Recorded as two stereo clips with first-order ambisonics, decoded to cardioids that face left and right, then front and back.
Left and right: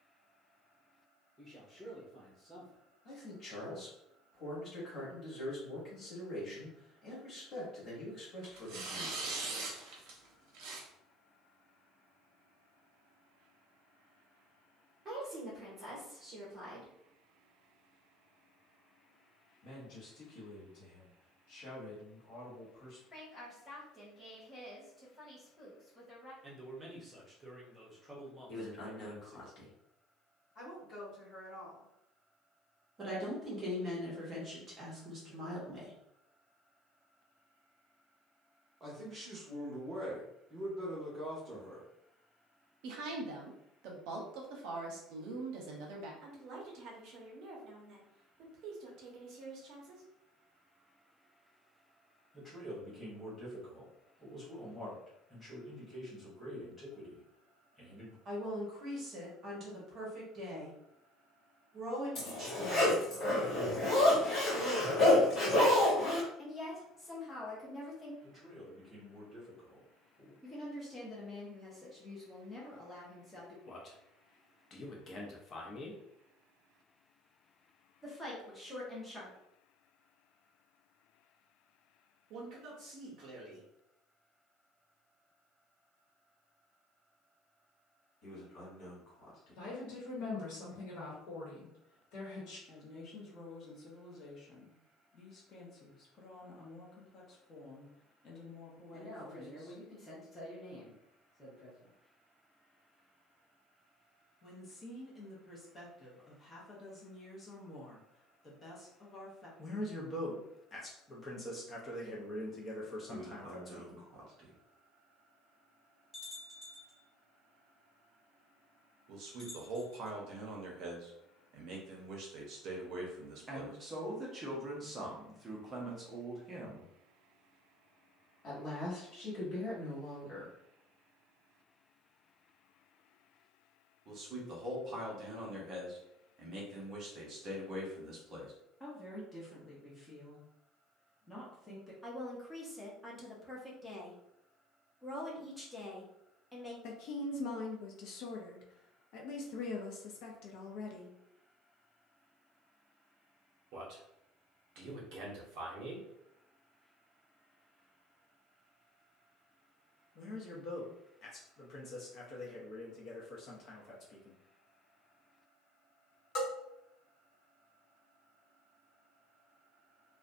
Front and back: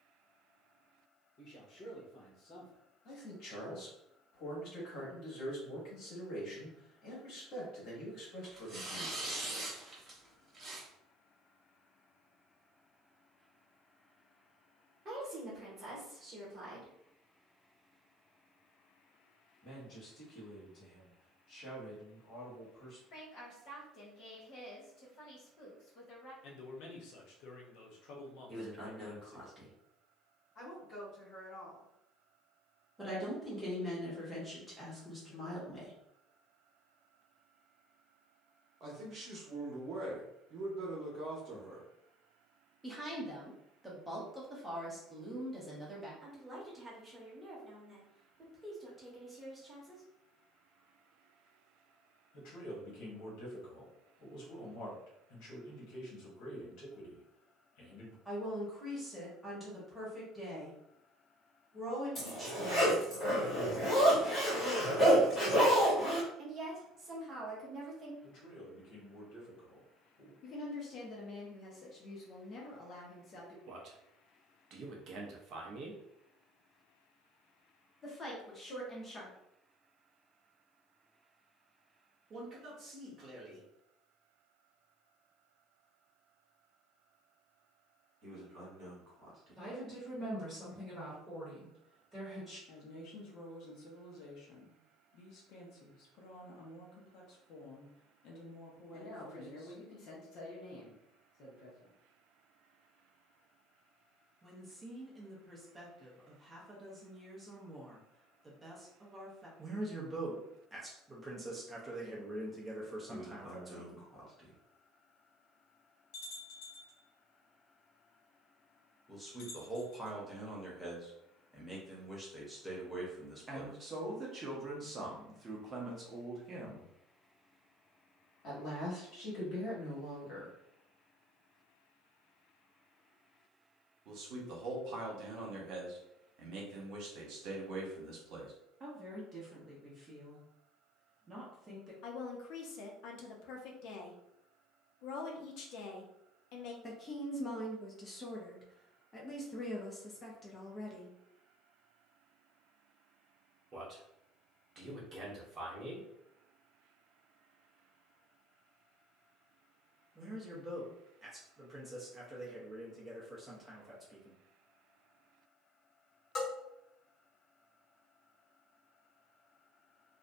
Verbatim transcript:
We shall surely find something. I think, Charles, poor Mister Carton deserves more consideration and respect than you expressed for him. I have seen the princess, she replied. Men gesticulated to him, shouted in audible perspiration. Frank R. Stockton gave his to funny spooks with a rep. And there were many such during those troubled months. He was an unknown quantity. I won't go to her at all. But I don't think any man ever ventured to ask Mister Mildmay. I think she swooned away. You had better look after her. Behind them, the bulk of the forest loomed as another back. I'm delighted to have you show your nerve now and then, but please don't take any serious chances. The trail became more difficult, but was well marked and showed indications of great antiquity. And I will increase it unto the perfect day. Grow in each day. And yet, somehow, I could never think... The trail became more difficult. You can understand that a man who has such views will never allow himself to... What? Do you again defy me? The fight was short and sharp. One cannot see clearly. He was an unknown quantity. Ivan did remember something about hoarding. There had... As nations rose in civilization, these fancies put on a more complex form and in more poetic... And now, prisoner, will you consent to tell your name? Said the president. When seen in the perspective of half a dozen years or more, the best of our facts... Where is your boat? Asked the princess after they had ridden together for some time. An unknown quantity. We'll sweep the whole pile down on their heads and make them wish they'd stayed away from this place. And so the children sung through Clement's old hymn. At last, she could bear it no longer. We'll sweep the whole pile down on their heads and make them wish they'd stayed away from this place. How very differently we feel. Not think that... I will increase it unto the perfect day. Grow in each day and make... The king's mind was disordered. At least three of us suspected already. What? Do you again defy me? Where is your boat? Asked the princess after they had ridden together for some time without speaking.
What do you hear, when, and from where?
1.4 s a man speaking: 5° right, 1.0 m
3.0 s a man speaking: 30° left, 1.4 m
8.4 s tearing paper: 105° right, 0.7 m
15.1 s a woman speaking: 125° right, 1.0 m
19.6 s a man speaking: 70° left, 1.5 m
23.1 s a woman speaking: 10° right, 1.5 m
26.4 s a man speaking: 15° right, 0.6 m
28.5 s a man speaking: 105° left, 1.0 m
30.6 s a woman speaking: 45° left, 1.4 m
33.0 s a woman speaking: 80° right, 0.9 m
38.8 s a man speaking: 150° right, 0.8 m
42.8 s a woman speaking: 90° right, 0.7 m
46.2 s a woman speaking: 105° right, 0.7 m
52.3 s a man speaking: straight ahead, 1.4 m
58.2 s a woman speaking: 85° right, 0.9 m
62.1 s a zipper: 60° left, 1.6 m
66.4 s a woman speaking: 150° left, 0.7 m
68.2 s a man speaking: 5° right, 1.2 m
70.4 s a woman speaking: 20° left, 0.5 m
73.7 s a man speaking: 145° left, 0.5 m
78.0 s a woman speaking: 5° left, 0.7 m
82.3 s a man speaking: 120° right, 0.7 m
88.2 s a man speaking: 135° left, 1.4 m
89.6 s a woman speaking: 95° left, 1.0 m
92.7 s a woman speaking: 30° left, 0.7 m
98.9 s a man speaking: 10° left, 0.8 m
104.4 s a woman speaking: 120° left, 0.6 m
109.6 s a man speaking: 125° left, 0.5 m
113.1 s a man speaking: 90° right, 0.6 m
116.1 s a bell: 20° left, 0.9 m
119.1 s a man speaking: 85° right, 0.7 m
123.5 s a man speaking: 140° right, 0.6 m
128.4 s a woman speaking: 40° left, 1.5 m
134.1 s a man speaking: 145° right, 0.9 m
138.8 s a woman speaking: 160° left, 0.8 m
142.0 s a woman speaking: 5° left, 0.5 m
146.8 s a woman speaking: 70° left, 0.5 m
153.7 s a man speaking: 110° right, 0.8 m
160.2 s a man speaking: 105° left, 0.8 m
166.3 s a bell: 55° left, 1.3 m